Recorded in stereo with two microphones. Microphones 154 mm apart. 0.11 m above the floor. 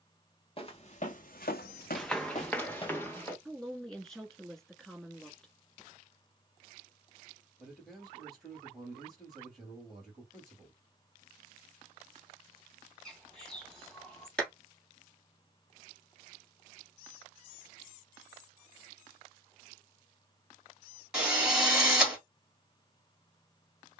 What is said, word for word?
How lonely and shelterless the common looked. But it depends for its truth upon an instance of a general logical principle.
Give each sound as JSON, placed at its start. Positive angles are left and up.
{"t": 0.6, "sound": "footsteps", "side_deg": 35, "distance_m": 0.9}
{"t": 1.9, "sound": "running footsteps", "side_deg": 0, "distance_m": 0.6}
{"t": 3.5, "sound": "a woman speaking", "side_deg": 0, "distance_m": 1.1}
{"t": 7.6, "sound": "a man speaking", "side_deg": 0, "distance_m": 2.0}
{"t": 13.1, "sound": "a bird", "side_deg": 5, "distance_m": 2.0}
{"t": 14.4, "sound": "a clap", "side_deg": 5, "distance_m": 1.5}
{"t": 21.1, "sound": "a drill", "side_deg": -5, "distance_m": 2.5}